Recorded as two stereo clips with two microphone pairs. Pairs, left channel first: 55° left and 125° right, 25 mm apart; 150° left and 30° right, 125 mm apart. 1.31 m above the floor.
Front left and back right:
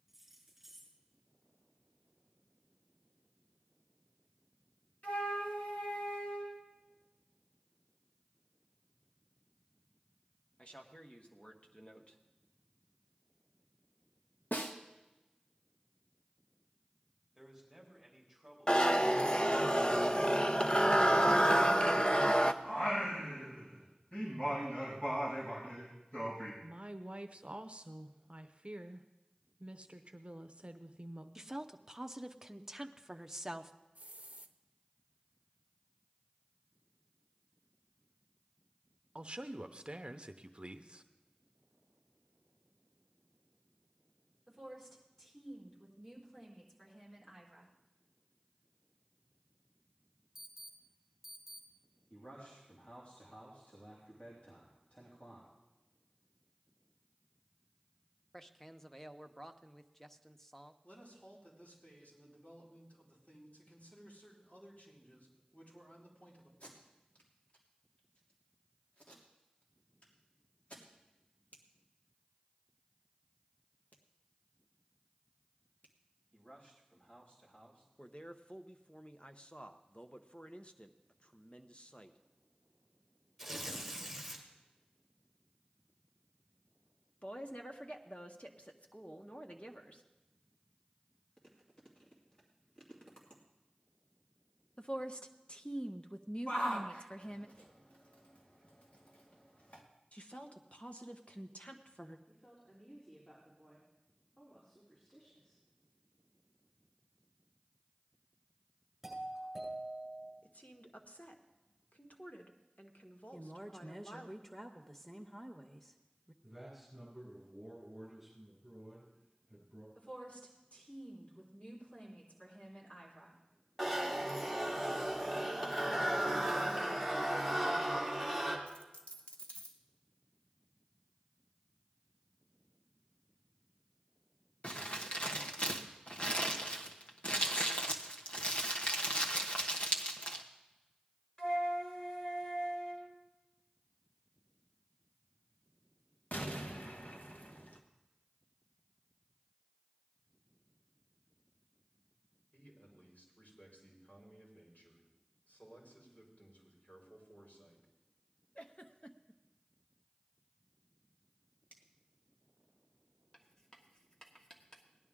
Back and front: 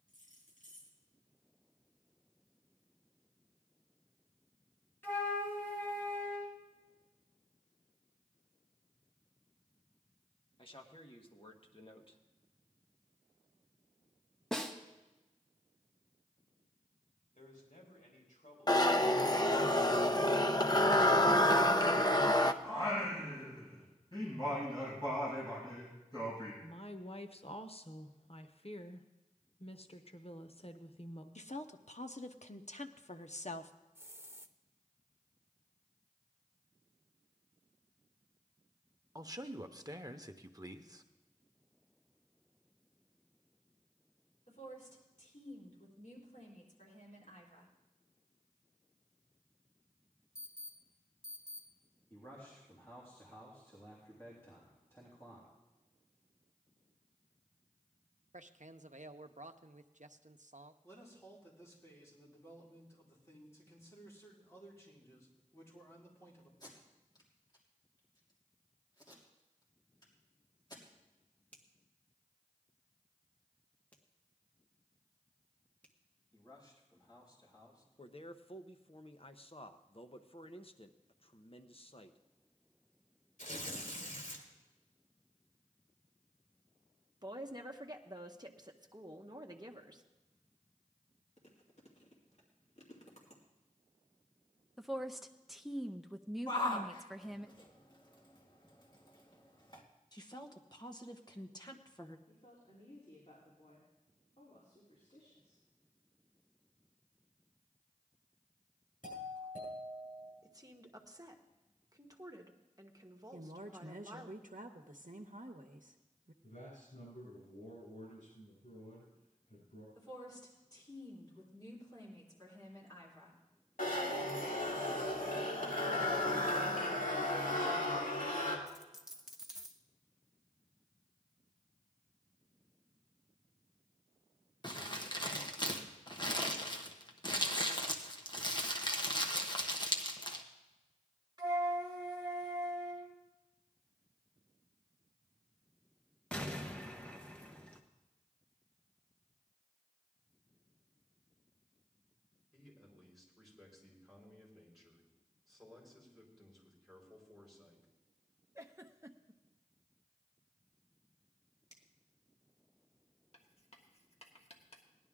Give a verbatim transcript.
I shall here use the word to denote. There is never any trouble. My wife's also, I fear, Mister Travilla said with emotion. She felt a positive contempt for herself. I'll show you upstairs, if you please. The forest teemed with new playmates for him and Ivra. He rushed from house to house till after bedtime, ten o'clock. Fresh cans of ale were brought in with jest and song. Let us halt at this phase in the development of the thing to consider certain other changes which were on the point of a... He rushed from house to house. For there full before me I saw, though but for an instant, a tremendous sight. Boys never forget those tips at school, nor the givers. The forest teemed with new playmates for him. She felt a positive contempt for her. She felt uneasy about the boy. Oh, well, superstitious. It seemed upset, contorted, and convulsed. In large measure, we traveled the same highways. The vast number of war orders from abroad had brought... The forest teemed with new playmates for him and Ivra. Respects the economy of nature, selects his victims with careful foresight.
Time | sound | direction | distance
0.1 | keys jangling | 150° left | 5 m
5.0 | a flute | 75° left | 3 m
10.6 | a man speaking | 100° left | 1.5 m
14.5 | a snare drum | 65° left | 1.2 m
17.4 | a man speaking | 140° left | 3.5 m
18.7 | a zipper | 100° left | 0.6 m
22.6 | singing | 95° left | 6 m
26.6 | a woman speaking | 170° right | 0.7 m
31.4 | a woman speaking | 160° left | 0.7 m
34.0 | a hiss | 100° right | 0.6 m
39.1 | a man speaking | 85° right | 0.7 m
44.5 | a woman speaking | 130° left | 4 m
50.4 | an alarm | 145° left | 3 m
52.1 | a man speaking | 75° left | 3 m
58.3 | a man speaking | 20° right | 0.7 m
60.8 | a man speaking | 80° left | 4.5 m
66.6 | tape being pulled | 90° left | 3 m
71.5 | a finger snap | 70° left | 1.5 m
76.3 | a man speaking | 90° left | 6 m
78.0 | a man speaking | 100° left | 0.7 m
83.4 | tearing paper | 145° left | 2 m
87.2 | a woman speaking | 25° left | 0.9 m
91.4 | chewing | 115° left | 2.5 m
94.8 | a woman speaking | 60° left | 0.6 m
96.5 | a shout | 95° left | 2 m
100.1 | a woman speaking | 90° left | 1.2 m
102.3 | a woman speaking | 115° left | 3.5 m
109.0 | a doorbell | 145° left | 8 m
110.4 | a woman speaking | 35° left | 1.3 m
113.3 | a woman speaking | 25° right | 0.8 m
116.4 | a man speaking | 145° left | 7 m
120.0 | a woman speaking | 90° left | 4 m
123.8 | a zipper | 140° left | 2 m
128.7 | a dropped coin | 55° left | 1.2 m
134.6 | crumpling | 95° left | 1.2 m
141.4 | a flute | 15° left | 1.4 m
146.3 | an explosion | 70° left | 1.3 m
152.5 | a man speaking | 60° left | 4.5 m
158.6 | a giggle | 35° left | 0.7 m
161.7 | a finger snap | 35° left | 1.8 m
163.3 | writing | 115° left | 1.4 m